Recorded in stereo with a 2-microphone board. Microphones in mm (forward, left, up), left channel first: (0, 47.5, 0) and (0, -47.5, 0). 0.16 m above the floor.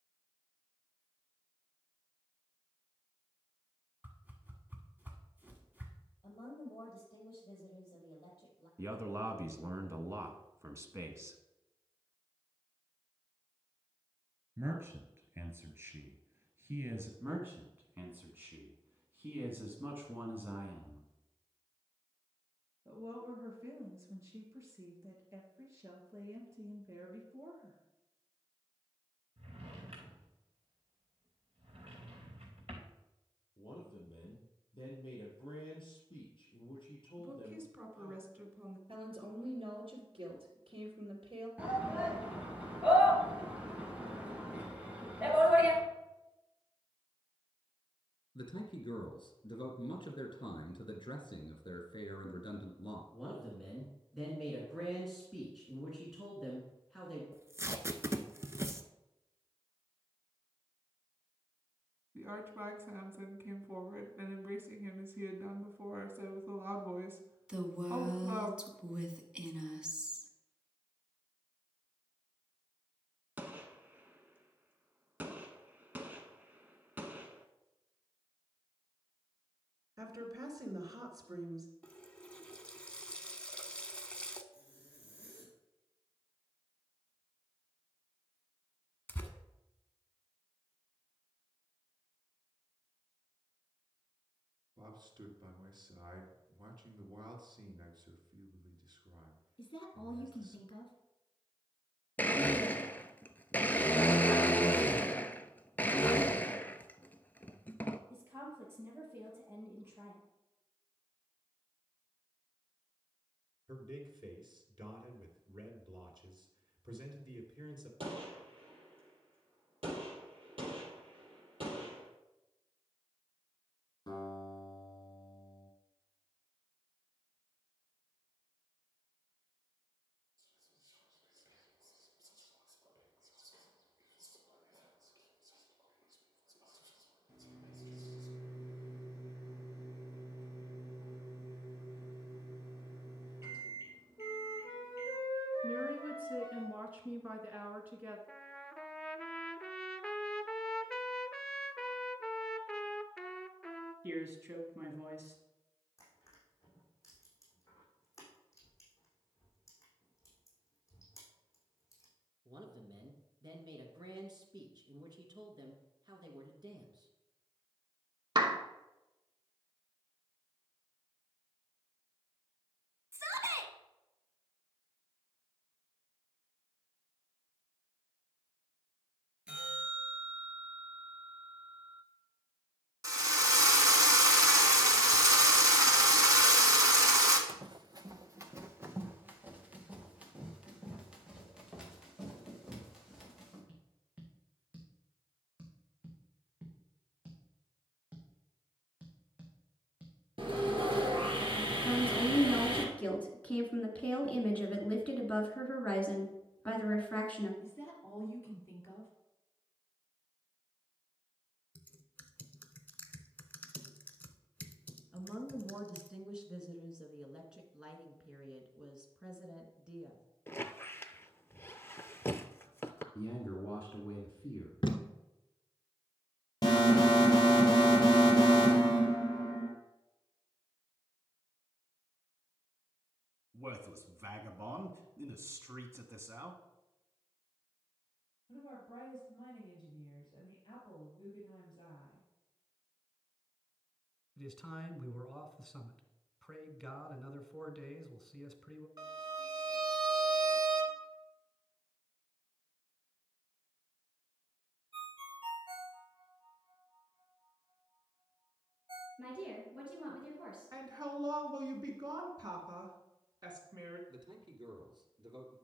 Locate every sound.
4.0 s a whoosh: 20° right (ahead or behind), 1.7 m
6.2 s a woman speaking: 40° left (ahead or behind), 5 m
8.8 s a man speaking: 30° right (ahead or behind), 1.2 m
14.6 s a man speaking: 30° right (ahead or behind), 2.5 m
17.2 s a man speaking: 20° right (ahead or behind), 1.5 m
22.9 s a woman speaking: 30° right (ahead or behind), 3 m
29.4 s a drawer: 80° right, 3 m
33.6 s a man speaking: 55° left (ahead or behind), 5 m
37.2 s a woman speaking: 20° right (ahead or behind), 1.8 m
38.9 s a woman speaking: 65° right (ahead or behind), 3 m
41.6 s a shout: 15° right (ahead or behind), 4 m
48.4 s a man speaking: 55° left (ahead or behind), 2.0 m
53.1 s a man speaking: centre (ahead or behind), 2 m
57.3 s tape being pulled: 30° right (ahead or behind), 0.7 m
62.1 s a woman speaking: 25° right (ahead or behind), 1.5 m
67.5 s a woman speaking: 10° right (ahead or behind), 1.5 m
73.4 s a gunshot: 20° right (ahead or behind), 1.0 m
80.0 s a woman speaking: 40° right (ahead or behind), 2 m
81.8 s a running tap: 10° left (ahead or behind), 0.7 m
84.5 s a zipper: 20° left (ahead or behind), 4 m
89.1 s tearing paper: 20° left (ahead or behind), 1.2 m
94.8 s a man speaking: 50° right (ahead or behind), 2 m
99.6 s a woman speaking: 55° left (ahead or behind), 2 m
102.2 s a blender: 20° left (ahead or behind), 0.6 m
108.1 s a woman speaking: 25° right (ahead or behind), 4 m
113.7 s a man speaking: 50° right (ahead or behind), 2.5 m
118.0 s a gunshot: 65° right (ahead or behind), 4 m
124.1 s a guitar: 45° left (ahead or behind), 2.5 m
130.4 s whispering: 40° right (ahead or behind), 3 m
137.3 s a microwave: 30° right (ahead or behind), 3 m
144.2 s a flute: 35° left (ahead or behind), 5 m
145.6 s a woman speaking: 20° right (ahead or behind), 1.9 m
148.3 s a trumpet: 5° left (ahead or behind), 0.7 m
154.0 s a man speaking: 25° right (ahead or behind), 2 m
156.0 s crushing: 35° left (ahead or behind), 3.5 m
162.4 s a man speaking: 45° right (ahead or behind), 2 m
168.3 s a clap: 50° right (ahead or behind), 1.3 m
173.1 s a shout: 30° right (ahead or behind), 1.2 m
179.5 s a bell: 10° right (ahead or behind), 2.5 m
183.0 s a drill: 35° right (ahead or behind), 1.5 m
187.5 s running footsteps: 60° right (ahead or behind), 0.7 m; by 193.6 s 5° right (ahead or behind), 4 m
193.7 s tapping: 15° right (ahead or behind), 2.5 m
200.4 s sawing: 60° right (ahead or behind), 1.8 m
201.8 s a woman speaking: 15° left (ahead or behind), 2 m
207.6 s a woman speaking: 25° left (ahead or behind), 3 m
211.8 s typing on a keyboard: 15° left (ahead or behind), 0.8 m
215.1 s a woman speaking: 10° right (ahead or behind), 1.8 m
220.5 s a squeak: 25° left (ahead or behind), 0.5 m
223.2 s a man speaking: 25° left (ahead or behind), 1.5 m
224.8 s tape being pulled: 55° left (ahead or behind), 0.9 m
226.6 s an alarm: 40° left (ahead or behind), 3 m
233.5 s a man speaking: 30° right (ahead or behind), 1.3 m
238.5 s a woman speaking: 50° left (ahead or behind), 3 m
244.4 s a man speaking: 5° left (ahead or behind), 1.1 m
249.0 s a violin: 45° right (ahead or behind), 1.6 m
254.9 s a ringtone: 60° right (ahead or behind), 2 m
259.2 s a woman speaking: 10° right (ahead or behind), 3 m
260.7 s a woman speaking: 45° right (ahead or behind), 2 m
264.1 s a man speaking: 55° right (ahead or behind), 2 m